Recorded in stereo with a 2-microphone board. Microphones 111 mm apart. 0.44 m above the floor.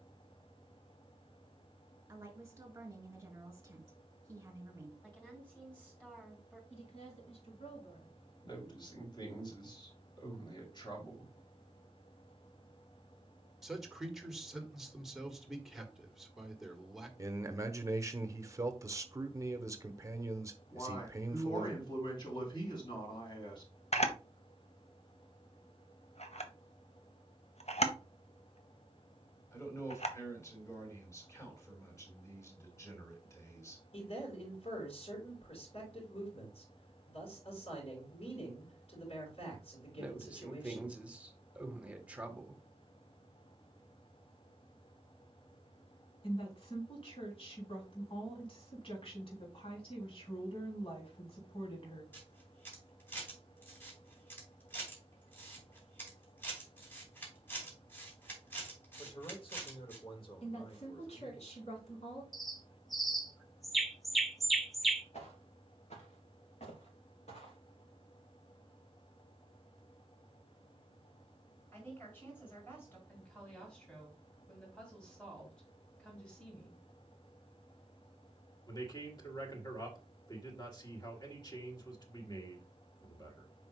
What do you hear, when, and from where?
2.1 s a woman speaking: 30° right (ahead or behind), 2 m
5.0 s a woman speaking: 10° left (ahead or behind), 2.5 m
6.7 s a woman speaking: 75° left (ahead or behind), 4.5 m
8.4 s a man speaking: 45° left (ahead or behind), 2.5 m
13.6 s a man speaking: 5° right (ahead or behind), 1.4 m
17.2 s a man speaking: 30° right (ahead or behind), 0.9 m
20.7 s a man speaking: 45° left (ahead or behind), 3 m
23.9 s a camera shutter: 70° left (ahead or behind), 0.9 m
29.5 s a man speaking: 30° left (ahead or behind), 3 m
33.9 s a man speaking: 70° left (ahead or behind), 5 m
40.0 s a man speaking: 10° right (ahead or behind), 1.2 m
46.2 s a woman speaking: 50° left (ahead or behind), 3 m
52.1 s a camera shutter: 15° left (ahead or behind), 3.5 m
59.0 s a man speaking: 50° left (ahead or behind), 1.7 m
60.4 s a woman speaking: 75° left (ahead or behind), 4 m
62.3 s a bird: centre (ahead or behind), 0.9 m
65.1 s footsteps: 80° left, 3 m; by 67.6 s 75° left (ahead or behind), 4 m
71.7 s a woman speaking: 20° left (ahead or behind), 5.5 m
73.1 s a woman speaking: 5° left (ahead or behind), 2 m
78.7 s a man speaking: 35° left (ahead or behind), 1.7 m